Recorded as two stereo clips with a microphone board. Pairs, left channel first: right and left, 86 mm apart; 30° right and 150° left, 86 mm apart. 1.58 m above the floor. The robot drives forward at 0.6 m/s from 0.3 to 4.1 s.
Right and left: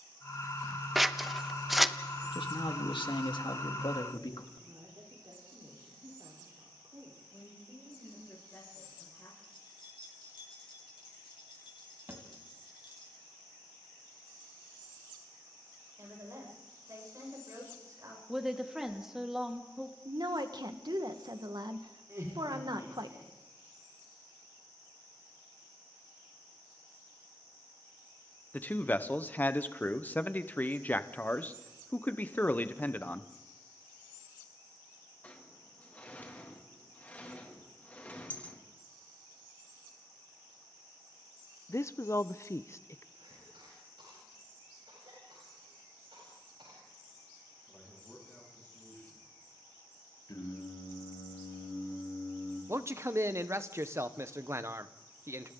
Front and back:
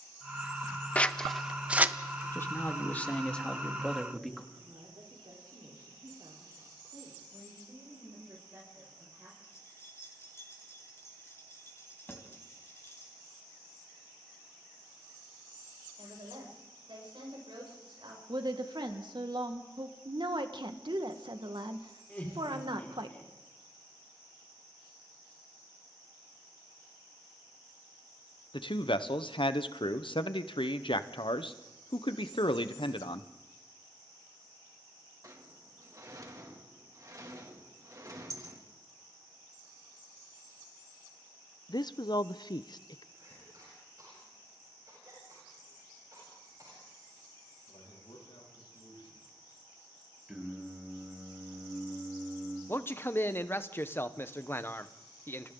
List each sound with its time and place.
0.9 s scissors: 5° left, 0.8 m; by 2.0 s 175° left, 0.8 m
2.3 s a man speaking: 90° right, 1.9 m; by 4.5 s 120° right, 2 m
4.6 s a woman speaking: 130° left, 4 m
7.3 s a woman speaking: 155° right, 6 m
9.4 s keys jangling: 90° right, 5 m
12.1 s a thud: 30° left, 3 m
16.0 s a woman speaking: 140° left, 7.5 m
18.3 s a woman speaking: 175° left, 2 m
20.1 s a woman speaking: 125° left, 1.5 m
22.1 s laughter: 40° left, 5 m
28.5 s a man speaking: 20° right, 1.0 m
35.2 s a sliding door: 160° right, 2.5 m
41.7 s a woman speaking: 40° right, 0.6 m
43.1 s a cough: 105° left, 8.5 m
47.7 s a man speaking: 15° right, 9.5 m
50.3 s singing: 130° right, 7.5 m
52.7 s a man speaking: 35° left, 0.9 m